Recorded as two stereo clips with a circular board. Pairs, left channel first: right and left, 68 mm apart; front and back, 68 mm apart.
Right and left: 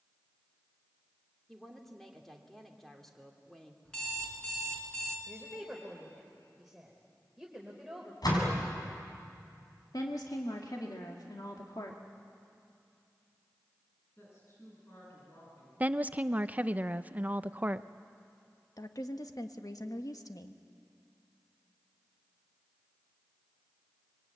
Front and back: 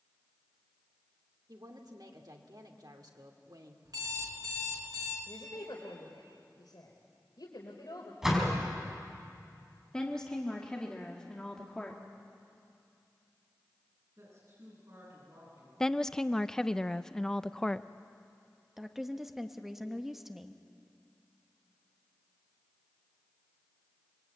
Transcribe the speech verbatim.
He wanted to make a gigantic gyroscope weighing "Here's a paper for you," he said. "You can look it over for yourself." Then was King Mark Heavydurf and all the court. That's too far to walk in. Then was King Mark Heavydurf and all the court. Doctors and dispensaries are no use to me.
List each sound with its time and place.
1.5 s a woman speaking: 175° right, 2.5 m
3.9 s an alarm clock: 165° right, 5 m
5.3 s a woman speaking: 5° left, 3.5 m
8.2 s a door slam: 95° right, 6 m
9.9 s a woman speaking: 80° right, 1.9 m
14.2 s a woman speaking: 140° right, 9.5 m
15.8 s a woman speaking: 70° left, 0.5 m
18.8 s a woman speaking: 95° right, 1.3 m